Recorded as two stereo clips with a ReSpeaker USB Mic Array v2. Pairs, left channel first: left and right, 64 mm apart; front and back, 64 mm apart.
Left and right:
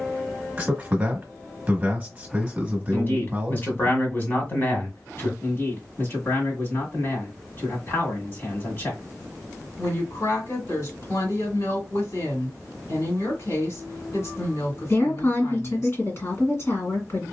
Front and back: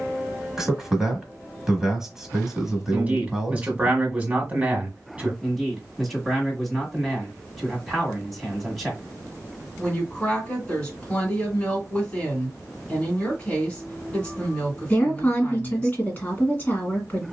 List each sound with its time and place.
0.6 s a man speaking: 110° right, 1.2 m
2.9 s a man speaking: 125° left, 1.3 m
5.4 s a man speaking: 85° left, 1.7 m
9.8 s a woman speaking: 70° left, 2 m
14.9 s a woman speaking: 55° left, 1.7 m